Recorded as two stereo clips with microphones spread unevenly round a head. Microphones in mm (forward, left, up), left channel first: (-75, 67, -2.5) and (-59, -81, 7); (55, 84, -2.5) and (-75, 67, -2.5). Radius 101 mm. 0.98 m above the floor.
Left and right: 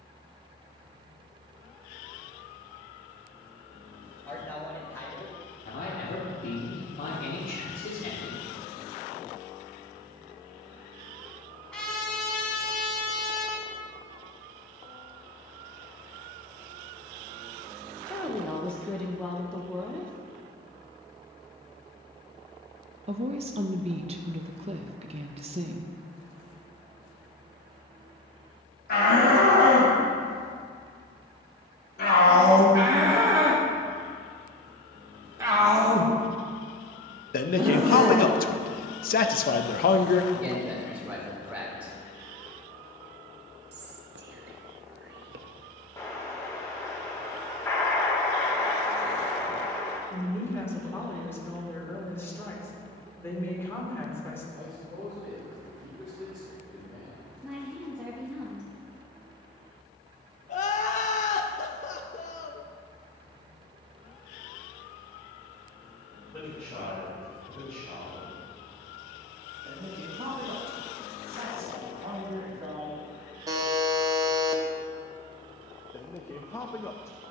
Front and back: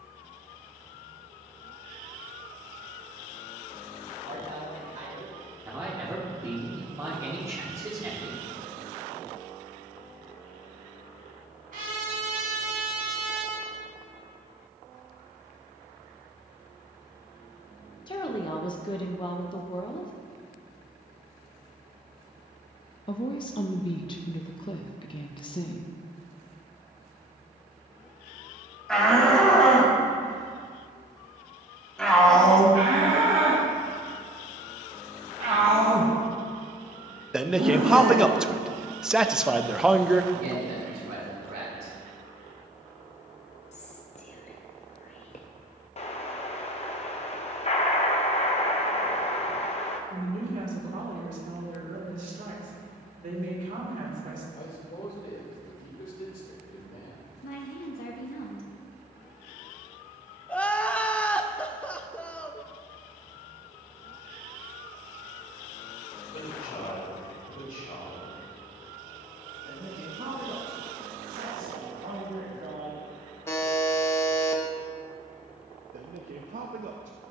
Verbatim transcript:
Have I ever been by any chances, Henry? Charlie always good and well with the world. A voice on the beach near the cliff began to sing. Then they came hopping up to it, satisfied their hunger. Get feathers rifle cracked. When the Newcastle colliers held their earliest strikes, they made compound specimens. I suppose it is the deepest instinct in man. My hands are benumbed. The child, the child. Then they came hopping up to it, satisfied their hunger and cried. Then they came hopping up to it.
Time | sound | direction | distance
4.2 | a man speaking | 175° left | 4 m
5.7 | a man speaking | 120° left | 1.8 m
11.7 | a trumpet | straight behind | 3.5 m
18.1 | a woman speaking | 20° left | 0.8 m
23.1 | a woman speaking | 40° right | 0.6 m
28.9 | a shout | 95° left | 3.5 m
32.7 | a shout | 150° right | 1.1 m
37.3 | a man speaking | 105° left | 0.7 m
40.3 | a man speaking | 165° right | 3.5 m
43.7 | whispering | 50° right | 0.8 m
46.0 | an explosion | 25° left | 0.8 m
50.1 | a woman speaking | 170° left | 2.5 m
54.5 | a man speaking | 10° left | 3.5 m
57.4 | a woman speaking | straight ahead | 0.9 m
60.5 | crying | 85° left | 0.7 m
66.3 | a man speaking | 20° left | 3.5 m
69.7 | a man speaking | 135° right | 2.5 m
73.5 | a buzzer | 40° right | 0.7 m
75.9 | a man speaking | 165° left | 0.7 m